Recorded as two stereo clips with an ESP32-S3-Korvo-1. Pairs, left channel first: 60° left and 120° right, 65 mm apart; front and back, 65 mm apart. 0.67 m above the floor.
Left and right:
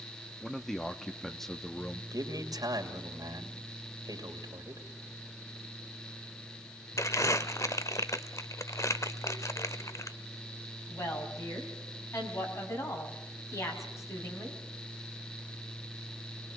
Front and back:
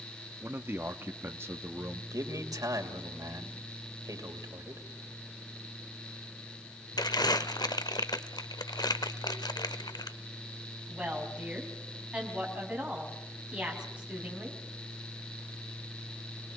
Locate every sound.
0.4 s a man speaking: 145° left, 0.8 m
2.1 s a man speaking: 150° right, 2.5 m
7.0 s crumpling: 20° left, 0.8 m
10.9 s a woman speaking: 105° left, 4.5 m